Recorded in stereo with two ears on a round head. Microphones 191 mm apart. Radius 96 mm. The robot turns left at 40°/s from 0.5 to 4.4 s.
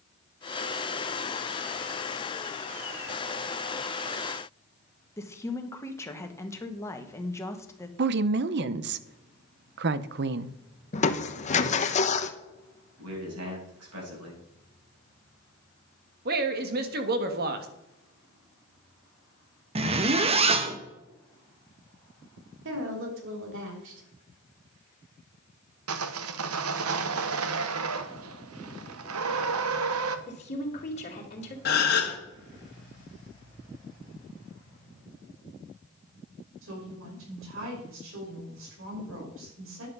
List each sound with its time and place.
5.2 s a woman speaking: 15° left (ahead or behind), 1.4 m
8.0 s a woman speaking: 50° right (ahead or behind), 0.7 m
10.9 s crushing: 35° left (ahead or behind), 0.8 m
13.0 s a man speaking: 80° right, 7 m
16.2 s a woman speaking: 45° right (ahead or behind), 1.5 m
19.8 s a zipper: 30° right (ahead or behind), 1.1 m
22.6 s a woman speaking: 65° right (ahead or behind), 3 m
25.9 s sawing: 75° right (ahead or behind), 1.0 m
30.3 s a woman speaking: 30° left (ahead or behind), 2 m
31.6 s a gasp: 50° left (ahead or behind), 1.6 m
36.6 s a woman speaking: 65° right (ahead or behind), 5.5 m